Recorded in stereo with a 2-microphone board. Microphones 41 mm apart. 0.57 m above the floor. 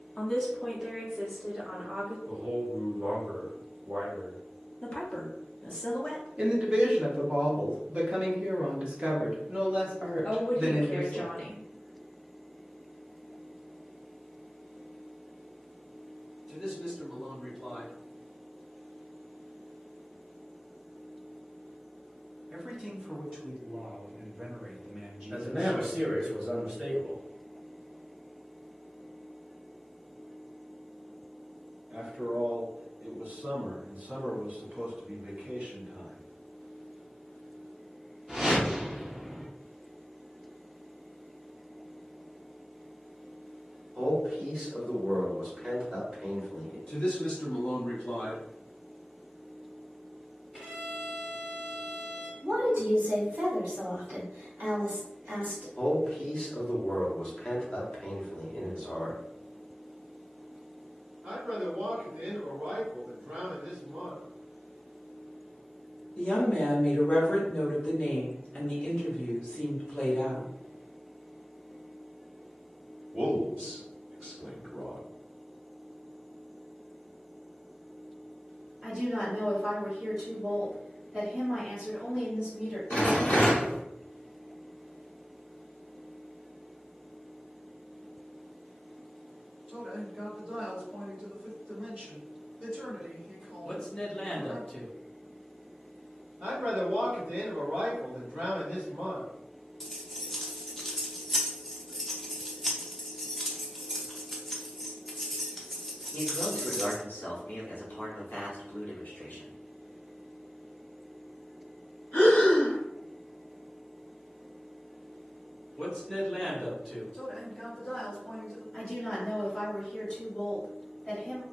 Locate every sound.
0.2 s a woman speaking: 30° left (ahead or behind), 0.6 m; by 2.2 s 25° right (ahead or behind), 1.5 m
2.3 s a man speaking: 50° right (ahead or behind), 1.3 m
4.8 s a woman speaking: 25° left (ahead or behind), 0.6 m
6.4 s a woman speaking: 30° right (ahead or behind), 0.8 m
10.2 s a woman speaking: 35° left (ahead or behind), 1.0 m
16.5 s a man speaking: 15° right (ahead or behind), 0.9 m
22.5 s a man speaking: 25° right (ahead or behind), 0.6 m
25.3 s a man speaking: 10° left (ahead or behind), 1.1 m
31.9 s a man speaking: 40° right (ahead or behind), 0.9 m
38.3 s a whoosh: 20° right (ahead or behind), 0.5 m
44.0 s a man speaking: 15° right (ahead or behind), 1.5 m
46.9 s a man speaking: 40° left (ahead or behind), 1.4 m
50.5 s a violin: 15° right (ahead or behind), 1.7 m
52.4 s a woman speaking: 65° right (ahead or behind), 1.5 m
55.8 s a man speaking: 35° left (ahead or behind), 0.9 m
61.2 s a man speaking: 35° right (ahead or behind), 1.1 m
66.2 s a woman speaking: 25° left (ahead or behind), 1.0 m
73.1 s a man speaking: 45° right (ahead or behind), 1.7 m
78.8 s a woman speaking: 25° right (ahead or behind), 1.2 m
82.9 s a rattle: 40° left (ahead or behind), 0.8 m
89.7 s a woman speaking: 25° right (ahead or behind), 1.4 m
93.6 s a man speaking: 25° left (ahead or behind), 0.6 m
96.4 s a man speaking: 50° right (ahead or behind), 1.5 m
99.8 s keys jangling: 10° left (ahead or behind), 0.5 m
106.1 s a man speaking: 45° left (ahead or behind), 0.9 m
112.1 s breathing: 40° left (ahead or behind), 0.5 m
115.8 s a man speaking: 20° left (ahead or behind), 0.9 m
117.1 s a woman speaking: 20° left (ahead or behind), 0.7 m
118.7 s a woman speaking: 20° left (ahead or behind), 1.3 m